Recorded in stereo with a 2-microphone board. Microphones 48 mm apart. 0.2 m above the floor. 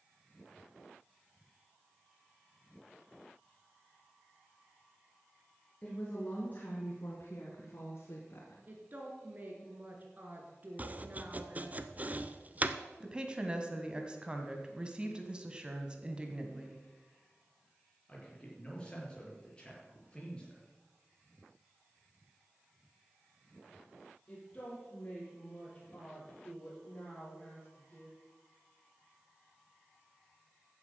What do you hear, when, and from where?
5.8 s a woman speaking: 20° left (ahead or behind), 3 m; by 8.6 s 65° left (ahead or behind), 3.5 m
8.7 s a woman speaking: 40° right (ahead or behind), 3 m
10.8 s chopping: 35° right (ahead or behind), 0.7 m
13.0 s a woman speaking: 20° right (ahead or behind), 1.6 m
18.1 s a man speaking: 20° left (ahead or behind), 5 m
24.3 s a woman speaking: 30° left (ahead or behind), 6 m